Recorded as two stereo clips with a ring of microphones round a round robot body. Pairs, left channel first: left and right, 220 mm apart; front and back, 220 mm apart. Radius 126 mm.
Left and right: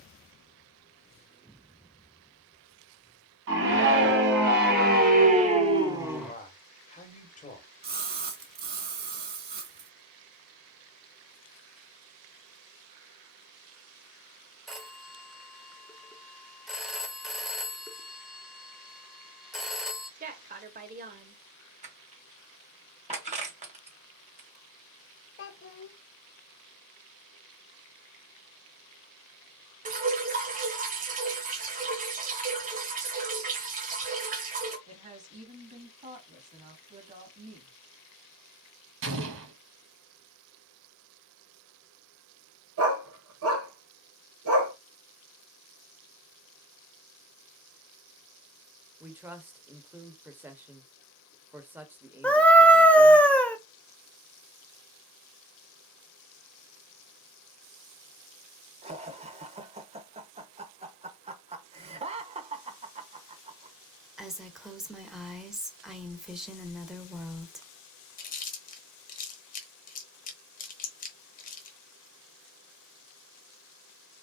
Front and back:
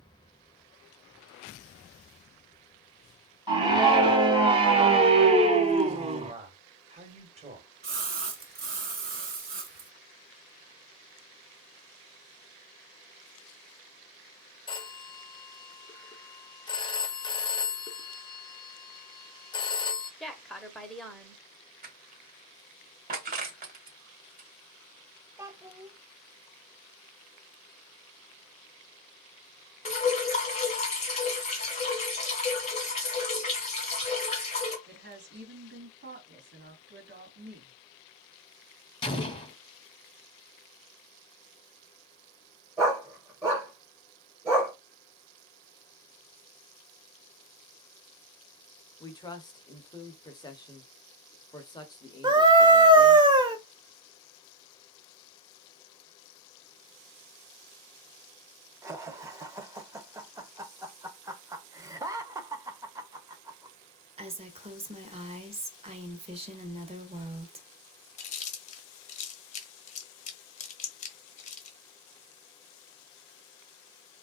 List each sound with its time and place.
3.5 s a scream: 110° right, 2.5 m; by 6.3 s 175° right, 1.0 m
6.2 s a man speaking: 130° left, 1.3 m
7.8 s a splash: 135° right, 2.5 m
14.7 s a phone ringing: 5° right, 0.6 m
20.2 s a woman speaking: 90° right, 1.1 m
21.8 s crushing: 140° right, 2.0 m
25.4 s a child speaking: 105° left, 0.7 m
29.9 s dripping: 50° right, 1.3 m
34.9 s a woman speaking: 145° right, 2 m
39.0 s an explosion: 65° right, 1.3 m
42.8 s a dog barking: 100° right, 2 m
49.0 s a man speaking: 25° right, 0.9 m
52.2 s a scream: 160° left, 0.9 m
58.8 s laughter: 115° right, 0.9 m
64.2 s a woman speaking: 175° right, 1.1 m
68.2 s chewing: 50° left, 1.1 m